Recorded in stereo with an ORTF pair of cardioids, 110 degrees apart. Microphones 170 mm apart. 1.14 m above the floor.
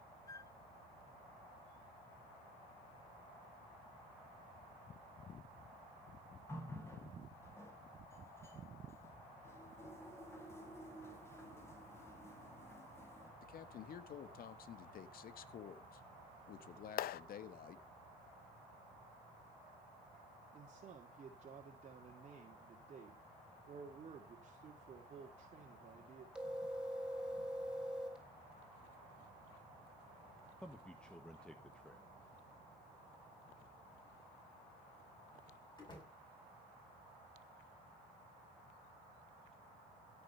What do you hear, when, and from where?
0.3 s a flute: 20° left, 0.5 m
6.5 s a running tap: 15° left, 5 m
13.4 s a man speaking: 60° left, 1.5 m
17.0 s a clap: 65° left, 0.6 m
20.5 s a man speaking: 40° right, 2 m
26.4 s a phone ringing: 5° right, 3.5 m
30.6 s a man speaking: 5° left, 1.4 m
35.8 s a door slam: 25° left, 7 m